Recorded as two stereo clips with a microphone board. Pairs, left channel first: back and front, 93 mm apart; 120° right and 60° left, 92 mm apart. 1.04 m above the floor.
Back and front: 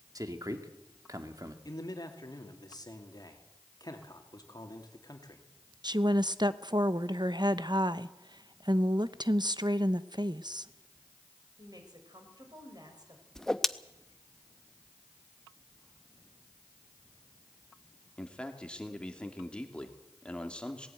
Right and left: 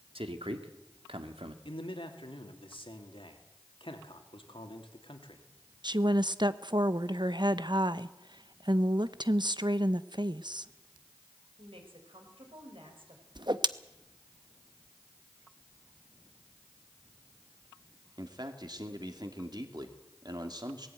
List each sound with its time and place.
0.1 s a man speaking: 50° left, 1.9 m
1.6 s a man speaking: 135° right, 2.5 m
5.8 s a woman speaking: 30° left, 0.8 m
11.6 s a woman speaking: 45° left, 4.5 m
13.3 s a whoosh: 95° left, 0.6 m
18.2 s a man speaking: 100° left, 2.5 m